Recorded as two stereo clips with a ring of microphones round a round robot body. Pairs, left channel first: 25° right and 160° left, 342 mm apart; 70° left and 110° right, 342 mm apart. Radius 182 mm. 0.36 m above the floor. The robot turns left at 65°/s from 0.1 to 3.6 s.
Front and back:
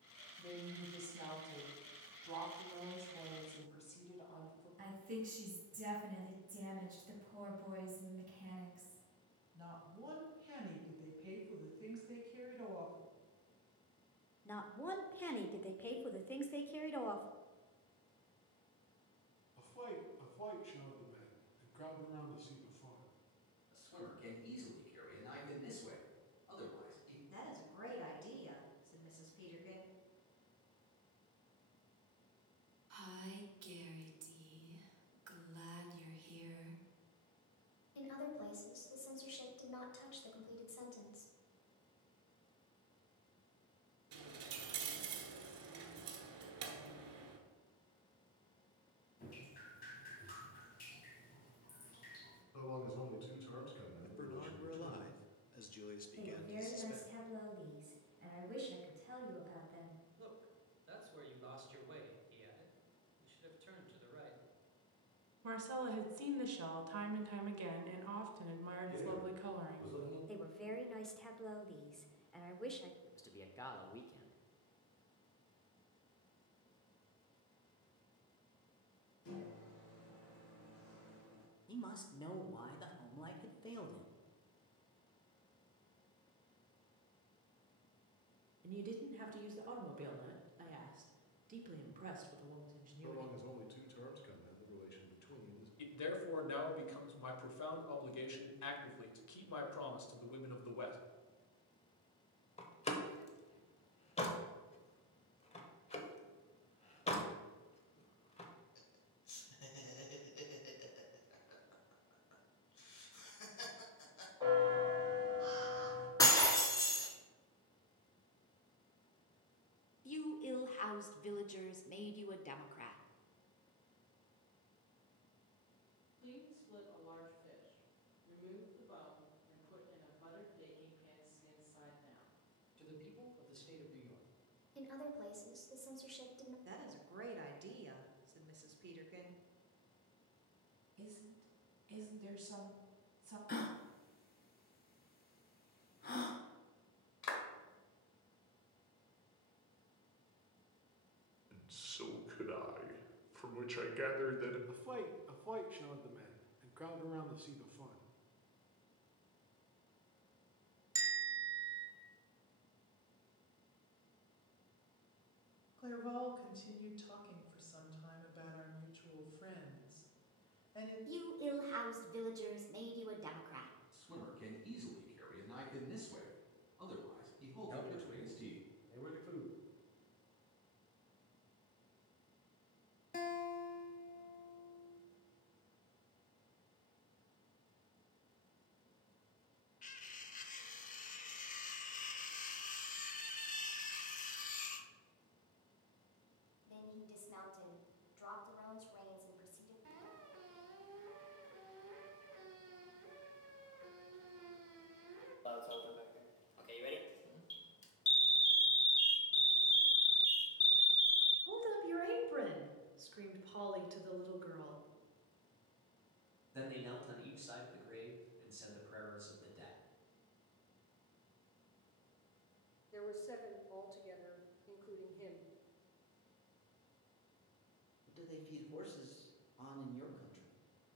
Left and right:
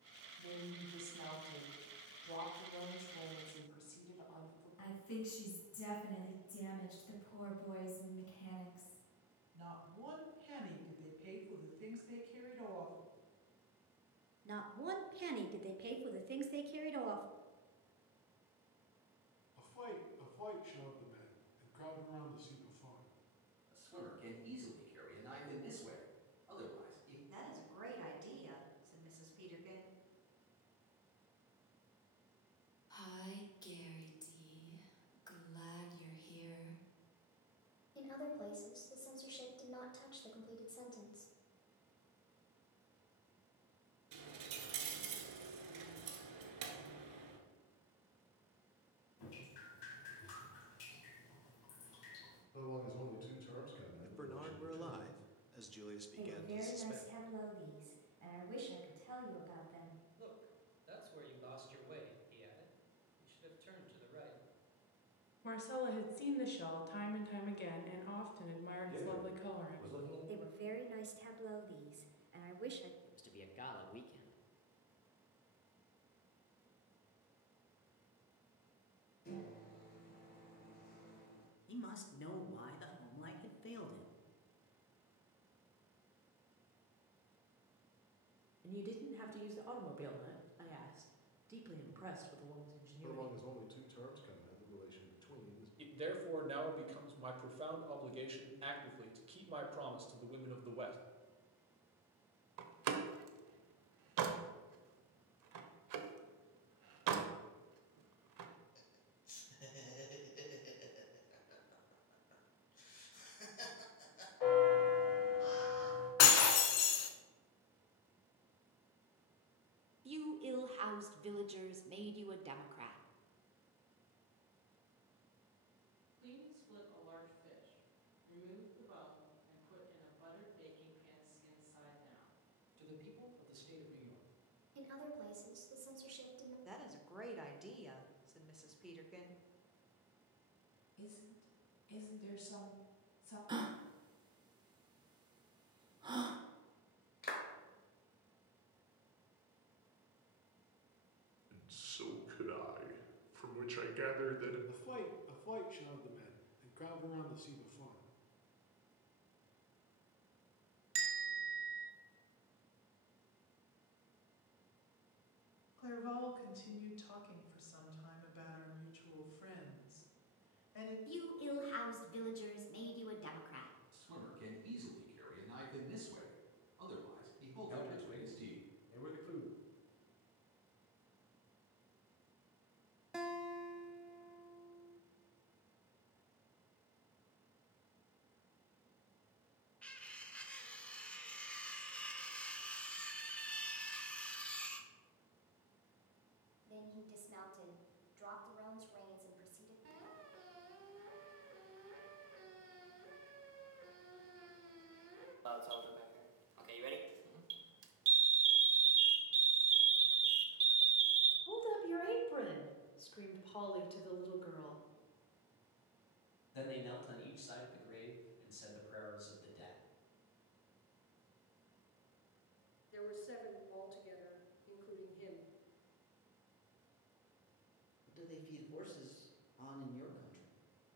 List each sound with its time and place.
0.4 s a woman speaking: 100° right, 2.5 m; by 4.7 s 50° left, 2.5 m
4.8 s a woman speaking: 95° left, 2.5 m
9.5 s a woman speaking: 125° right, 2.5 m
14.4 s a woman speaking: 100° right, 0.9 m
19.6 s a man speaking: 50° left, 2 m
23.7 s a man speaking: 30° right, 2.5 m
27.3 s a woman speaking: 80° right, 3.5 m
32.9 s a woman speaking: 140° left, 1.6 m
38.0 s a woman speaking: 10° right, 1.9 m
44.1 s a dropped coin: 155° right, 1.3 m
49.2 s dripping: 45° left, 1.3 m
52.5 s a man speaking: 5° left, 2.5 m
54.0 s a man speaking: 20° right, 0.8 m
56.2 s a woman speaking: 135° right, 2 m
60.2 s a man speaking: 165° right, 1.8 m
65.4 s a woman speaking: 120° left, 1.2 m
68.9 s a man speaking: 35° right, 3 m
70.3 s a woman speaking: 110° right, 1.0 m
73.0 s a man speaking: 45° left, 0.9 m
79.2 s a microwave: 15° left, 1.6 m
81.7 s a man speaking: 45° left, 1.0 m
88.6 s a woman speaking: 175° left, 1.2 m
93.0 s a man speaking: straight ahead, 1.3 m
95.8 s a man speaking: 40° right, 1.3 m
102.6 s a door slam: 95° right, 0.9 m
108.8 s laughter: 5° left, 1.5 m
114.4 s a bell: 80° left, 4 m
116.2 s breaking glass: 55° left, 0.9 m
120.0 s a woman speaking: 60° right, 0.9 m
126.2 s a woman speaking: 95° right, 3 m
132.8 s a man speaking: 110° right, 2.5 m
134.8 s a woman speaking: 110° right, 1.7 m
136.7 s a woman speaking: 160° left, 1.2 m
141.0 s a woman speaking: 110° left, 3.5 m
143.5 s a gasp: 50° right, 0.9 m
147.2 s a clap: 5° left, 1.2 m
151.5 s a man speaking: 115° right, 1.3 m
154.7 s a man speaking: 80° left, 1.0 m
160.9 s a bell: 120° right, 1.2 m
165.8 s a woman speaking: 55° left, 1.7 m
171.1 s a woman speaking: 85° left, 1.0 m
173.9 s a man speaking: 115° right, 3 m
177.7 s a man speaking: 55° left, 1.8 m
183.1 s a guitar: 25° right, 0.7 m
189.8 s cutlery clinking: 15° right, 0.5 m
196.7 s a woman speaking: 55° right, 1.7 m
199.8 s a squeak: 155° right, 1.4 m
205.4 s an alarm: 90° right, 1.0 m
211.5 s a woman speaking: 130° left, 1.4 m
216.5 s a man speaking: 75° left, 3 m
222.9 s a woman speaking: 55° left, 1.2 m
228.1 s a man speaking: 30° left, 1.5 m